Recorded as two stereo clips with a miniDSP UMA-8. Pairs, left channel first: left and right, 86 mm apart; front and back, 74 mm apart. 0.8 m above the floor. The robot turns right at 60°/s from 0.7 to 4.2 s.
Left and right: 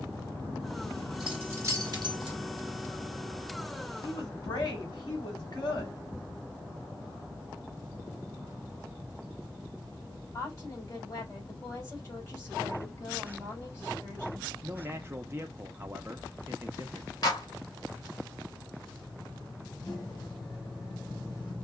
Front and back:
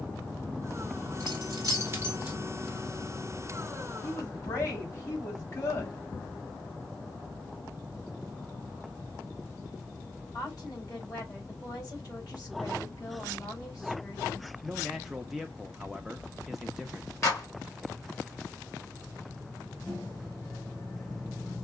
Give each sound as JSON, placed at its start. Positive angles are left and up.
{"t": 1.2, "sound": "keys jangling", "azimuth_deg": -170, "distance_m": 1.7}
{"t": 4.0, "sound": "a woman speaking", "azimuth_deg": 40, "distance_m": 3.5}
{"t": 10.3, "sound": "a woman speaking", "azimuth_deg": 40, "distance_m": 4.0}
{"t": 14.6, "sound": "a man speaking", "azimuth_deg": -95, "distance_m": 0.6}
{"t": 17.2, "sound": "a clap", "azimuth_deg": 50, "distance_m": 2.0}
{"t": 19.9, "sound": "a microwave", "azimuth_deg": 50, "distance_m": 3.0}